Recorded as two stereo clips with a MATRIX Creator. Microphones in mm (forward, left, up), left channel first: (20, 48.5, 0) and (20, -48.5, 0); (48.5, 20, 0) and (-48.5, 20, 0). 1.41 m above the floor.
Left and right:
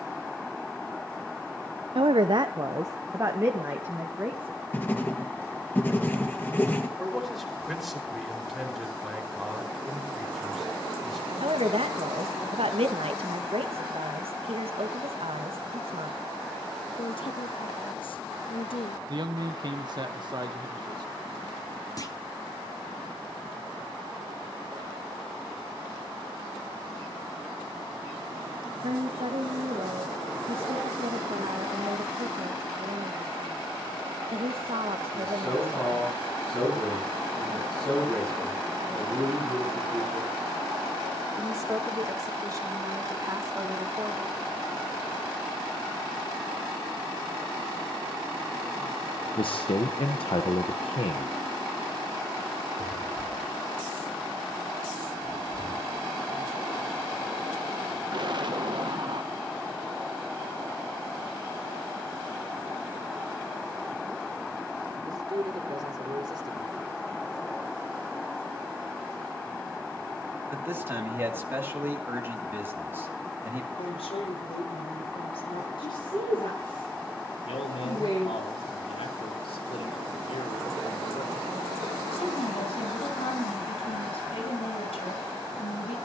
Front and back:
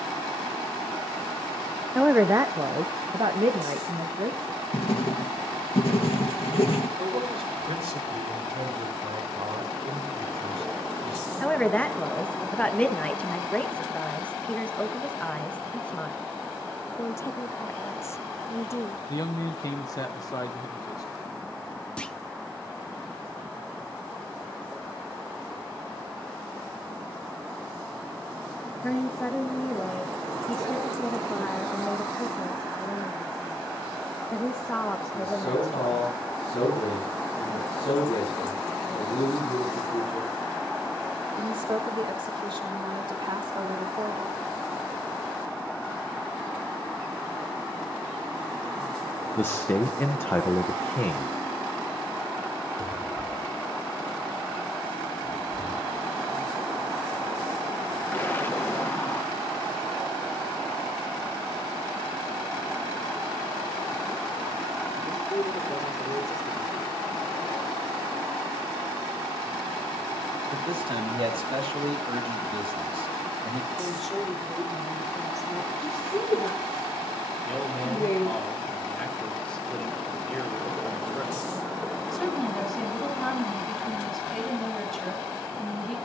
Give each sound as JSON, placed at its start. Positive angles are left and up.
{"t": 1.9, "sound": "a woman speaking", "azimuth_deg": -100, "distance_m": 0.5}
{"t": 4.7, "sound": "writing", "azimuth_deg": 20, "distance_m": 1.7}
{"t": 7.0, "sound": "a man speaking", "azimuth_deg": 180, "distance_m": 5.0}
{"t": 11.4, "sound": "a woman speaking", "azimuth_deg": -75, "distance_m": 1.6}
{"t": 17.0, "sound": "a woman speaking", "azimuth_deg": 65, "distance_m": 0.7}
{"t": 19.1, "sound": "a man speaking", "azimuth_deg": -50, "distance_m": 1.0}
{"t": 22.0, "sound": "a clunk", "azimuth_deg": 75, "distance_m": 1.0}
{"t": 28.8, "sound": "a woman speaking", "azimuth_deg": -75, "distance_m": 1.6}
{"t": 35.1, "sound": "a man speaking", "azimuth_deg": 25, "distance_m": 9.5}
{"t": 41.4, "sound": "a woman speaking", "azimuth_deg": -145, "distance_m": 3.5}
{"t": 49.4, "sound": "a man speaking", "azimuth_deg": 65, "distance_m": 1.0}
{"t": 52.8, "sound": "a cupboard door", "azimuth_deg": -135, "distance_m": 4.0}
{"t": 58.1, "sound": "an explosion", "azimuth_deg": -65, "distance_m": 0.7}
{"t": 65.0, "sound": "a man speaking", "azimuth_deg": -50, "distance_m": 4.5}
{"t": 70.5, "sound": "a man speaking", "azimuth_deg": -155, "distance_m": 2.5}
{"t": 73.8, "sound": "a woman speaking", "azimuth_deg": 90, "distance_m": 5.0}
{"t": 75.8, "sound": "a woman speaking", "azimuth_deg": 55, "distance_m": 9.5}
{"t": 77.5, "sound": "a man speaking", "azimuth_deg": 80, "distance_m": 4.0}
{"t": 82.1, "sound": "a woman speaking", "azimuth_deg": 85, "distance_m": 8.0}